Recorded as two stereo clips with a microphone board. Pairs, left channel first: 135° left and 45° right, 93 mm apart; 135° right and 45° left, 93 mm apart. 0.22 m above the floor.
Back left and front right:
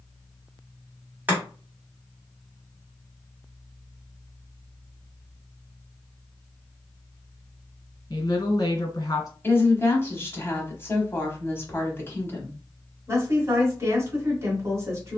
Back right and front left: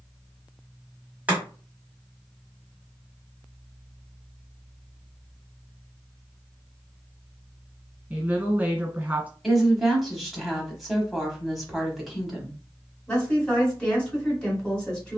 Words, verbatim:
A little later, perhaps. It is an advantage to have it so far from this part of the kingdom. Leslie's eyes danced with her dimples as Julie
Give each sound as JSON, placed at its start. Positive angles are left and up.
{"t": 1.3, "sound": "chopping", "azimuth_deg": -5, "distance_m": 1.5}
{"t": 8.1, "sound": "a woman speaking", "azimuth_deg": 115, "distance_m": 1.5}
{"t": 9.4, "sound": "a woman speaking", "azimuth_deg": 135, "distance_m": 1.1}
{"t": 13.1, "sound": "a woman speaking", "azimuth_deg": -65, "distance_m": 1.8}